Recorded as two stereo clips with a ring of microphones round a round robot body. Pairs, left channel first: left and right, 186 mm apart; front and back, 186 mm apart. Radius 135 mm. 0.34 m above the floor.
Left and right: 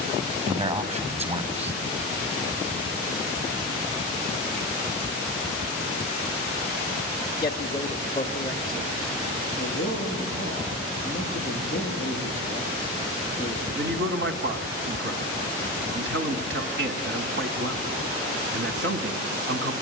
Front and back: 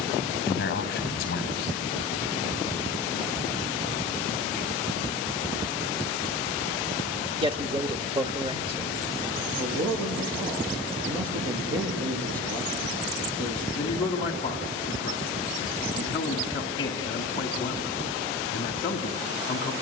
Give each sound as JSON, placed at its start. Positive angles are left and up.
{"t": 0.5, "sound": "a man speaking", "azimuth_deg": -40, "distance_m": 3.0}
{"t": 7.4, "sound": "a man speaking", "azimuth_deg": 140, "distance_m": 0.9}
{"t": 9.5, "sound": "a man speaking", "azimuth_deg": 180, "distance_m": 7.5}
{"t": 13.8, "sound": "a man speaking", "azimuth_deg": -70, "distance_m": 2.0}